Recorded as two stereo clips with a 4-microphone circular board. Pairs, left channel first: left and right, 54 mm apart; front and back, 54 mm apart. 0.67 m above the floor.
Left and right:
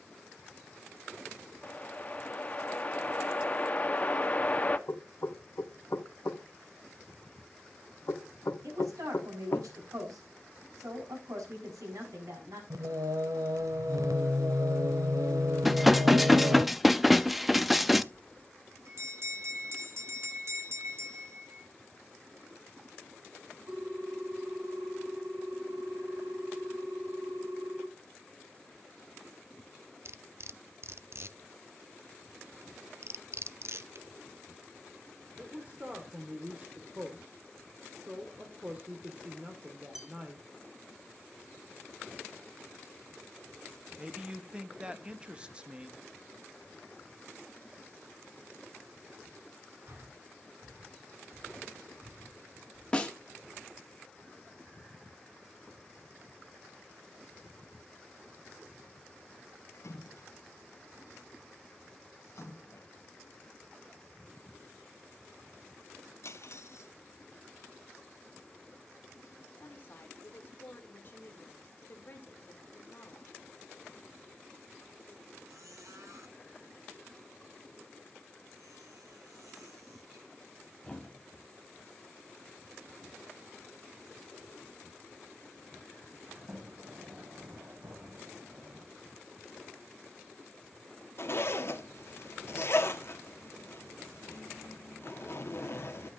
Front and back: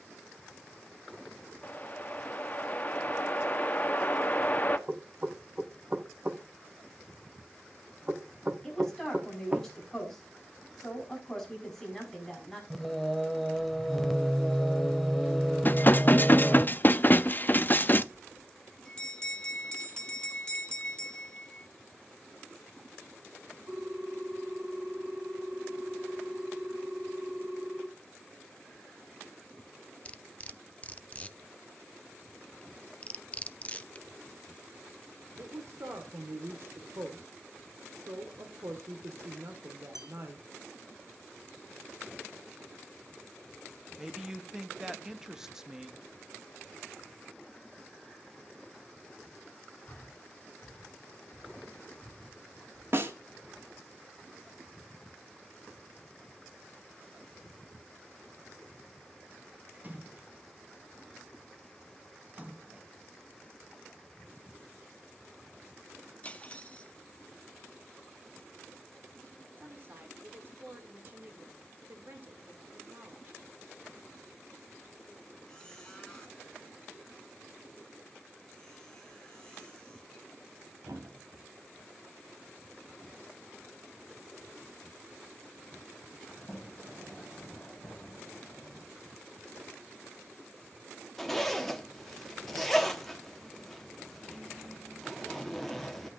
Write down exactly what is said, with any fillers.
It was dark when we reached the coast, so of course we could see nothing that night. When we reached the coast, so of course we could see nothing that night. Maybe you think that interests me.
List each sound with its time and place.
1.6 s a whoosh: 40° left, 0.9 m
4.9 s knocking: 115° left, 0.7 m
8.6 s a woman speaking: 80° right, 5 m
12.7 s singing: 90° right, 1.2 m
15.7 s dishes clattering: 5° right, 0.5 m
18.1 s a bell: 70° right, 1.7 m
23.7 s a ringtone: 125° right, 3 m
30.1 s cutlery clinking: 60° right, 0.5 m
35.4 s a woman speaking: 155° right, 1.6 m
40.0 s a bell: 10° right, 1.7 m
44.0 s a man speaking: 115° right, 0.7 m
49.9 s breathing: 55° right, 1.2 m
52.9 s a snare drum: 155° left, 1.6 m
59.7 s a splash: 120° left, 1.9 m
66.2 s cutlery clinking: 65° left, 0.9 m
69.6 s a woman speaking: 135° left, 2.5 m
75.5 s a squeak: 75° right, 3.5 m
80.8 s a thud: 170° left, 2 m
86.3 s a sliding door: 75° right, 6 m
91.2 s a zipper: 85° left, 1.3 m